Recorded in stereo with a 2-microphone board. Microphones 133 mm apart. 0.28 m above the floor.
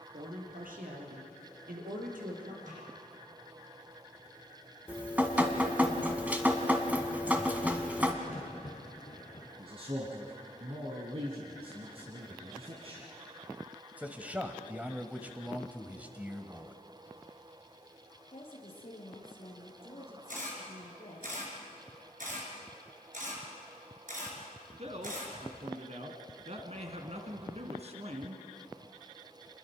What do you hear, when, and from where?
0.1 s a man speaking: 80° right, 6 m
2.7 s a snare drum: 60° right (ahead or behind), 9.5 m
4.9 s dripping: 10° right (ahead or behind), 1.9 m
8.2 s a crack: 45° left (ahead or behind), 3 m
9.6 s a man speaking: 45° right (ahead or behind), 2 m
14.0 s a man speaking: 10° right (ahead or behind), 1.3 m
18.3 s a woman speaking: 45° left (ahead or behind), 5 m
20.3 s a camera shutter: 70° right (ahead or behind), 4.5 m
24.8 s a man speaking: 50° right (ahead or behind), 2.5 m